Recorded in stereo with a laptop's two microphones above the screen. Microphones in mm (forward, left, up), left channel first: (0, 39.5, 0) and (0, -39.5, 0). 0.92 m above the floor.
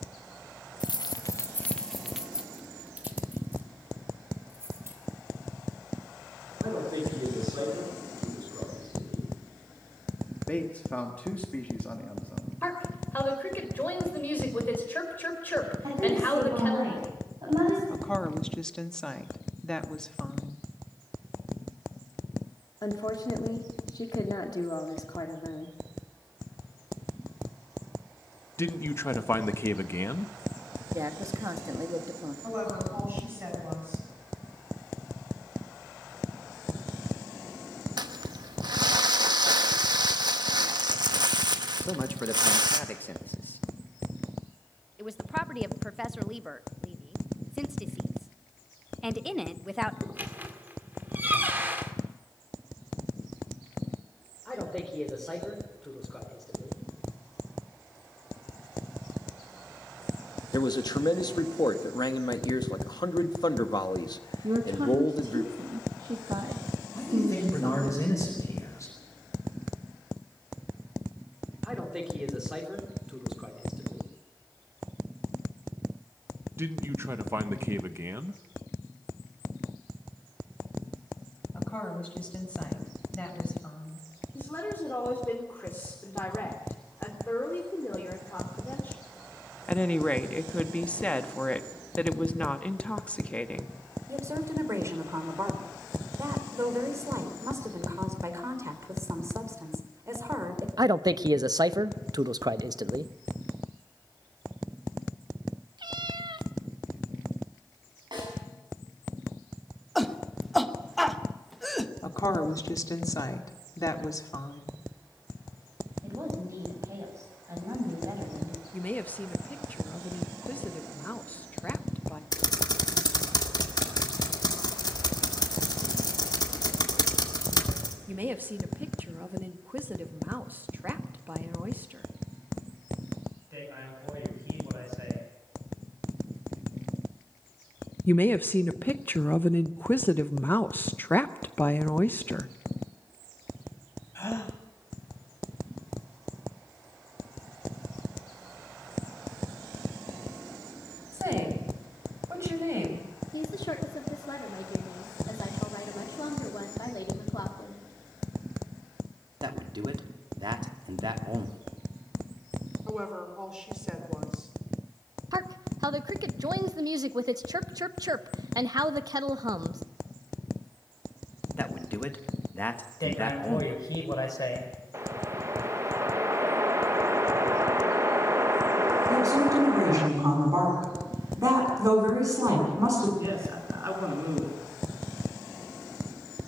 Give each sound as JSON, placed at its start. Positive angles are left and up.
{"t": 0.8, "sound": "keys jangling", "side_deg": 70, "distance_m": 0.7}
{"t": 6.6, "sound": "a man speaking", "side_deg": -60, "distance_m": 10.0}
{"t": 10.5, "sound": "a man speaking", "side_deg": 20, "distance_m": 1.2}
{"t": 12.6, "sound": "a woman speaking", "side_deg": 25, "distance_m": 3.0}
{"t": 15.8, "sound": "a woman speaking", "side_deg": -65, "distance_m": 7.0}
{"t": 17.9, "sound": "a woman speaking", "side_deg": 10, "distance_m": 1.5}
{"t": 22.8, "sound": "a woman speaking", "side_deg": 55, "distance_m": 2.0}
{"t": 28.6, "sound": "a man speaking", "side_deg": 35, "distance_m": 1.1}
{"t": 30.9, "sound": "a woman speaking", "side_deg": -40, "distance_m": 1.2}
{"t": 32.4, "sound": "a woman speaking", "side_deg": -30, "distance_m": 7.0}
{"t": 38.0, "sound": "crumpling", "side_deg": -65, "distance_m": 1.0}
{"t": 41.8, "sound": "a man speaking", "side_deg": 25, "distance_m": 0.8}
{"t": 45.0, "sound": "a woman speaking", "side_deg": -5, "distance_m": 0.8}
{"t": 50.0, "sound": "a squeak", "side_deg": -25, "distance_m": 2.0}
{"t": 54.5, "sound": "a man speaking", "side_deg": 0, "distance_m": 4.0}
{"t": 60.5, "sound": "a man speaking", "side_deg": 60, "distance_m": 1.2}
{"t": 64.4, "sound": "a woman speaking", "side_deg": -65, "distance_m": 1.6}
{"t": 66.9, "sound": "a man speaking", "side_deg": 40, "distance_m": 4.5}
{"t": 71.6, "sound": "a man speaking", "side_deg": -10, "distance_m": 3.0}
{"t": 76.6, "sound": "a man speaking", "side_deg": -30, "distance_m": 0.9}
{"t": 81.5, "sound": "a woman speaking", "side_deg": 15, "distance_m": 6.0}
{"t": 84.3, "sound": "a woman speaking", "side_deg": 25, "distance_m": 3.0}
{"t": 89.7, "sound": "a woman speaking", "side_deg": 15, "distance_m": 1.3}
{"t": 94.1, "sound": "a woman speaking", "side_deg": -40, "distance_m": 3.5}
{"t": 100.8, "sound": "a man speaking", "side_deg": -55, "distance_m": 0.6}
{"t": 105.8, "sound": "a cat meowing", "side_deg": -70, "distance_m": 0.7}
{"t": 108.1, "sound": "a snare drum", "side_deg": -70, "distance_m": 9.0}
{"t": 110.0, "sound": "a shout", "side_deg": 0, "distance_m": 0.9}
{"t": 112.0, "sound": "a woman speaking", "side_deg": 45, "distance_m": 2.0}
{"t": 116.0, "sound": "a woman speaking", "side_deg": -40, "distance_m": 7.0}
{"t": 118.7, "sound": "a woman speaking", "side_deg": 20, "distance_m": 0.8}
{"t": 122.3, "sound": "typing on a keyboard", "side_deg": 60, "distance_m": 1.9}
{"t": 128.1, "sound": "a woman speaking", "side_deg": -25, "distance_m": 1.5}
{"t": 133.5, "sound": "a man speaking", "side_deg": -35, "distance_m": 7.5}
{"t": 138.1, "sound": "a woman speaking", "side_deg": 25, "distance_m": 0.5}
{"t": 144.2, "sound": "a gasp", "side_deg": 35, "distance_m": 2.0}
{"t": 151.1, "sound": "a woman speaking", "side_deg": -35, "distance_m": 4.5}
{"t": 153.3, "sound": "a woman speaking", "side_deg": 55, "distance_m": 2.0}
{"t": 159.4, "sound": "a man speaking", "side_deg": -70, "distance_m": 1.9}
{"t": 162.9, "sound": "a woman speaking", "side_deg": -10, "distance_m": 2.5}
{"t": 165.3, "sound": "a woman speaking", "side_deg": -55, "distance_m": 0.9}
{"t": 171.6, "sound": "a man speaking", "side_deg": 25, "distance_m": 1.2}
{"t": 173.0, "sound": "a man speaking", "side_deg": 50, "distance_m": 3.5}
{"t": 174.9, "sound": "a whoosh", "side_deg": -35, "distance_m": 1.0}
{"t": 179.1, "sound": "a woman speaking", "side_deg": -45, "distance_m": 8.0}
{"t": 183.2, "sound": "a man speaking", "side_deg": -35, "distance_m": 9.5}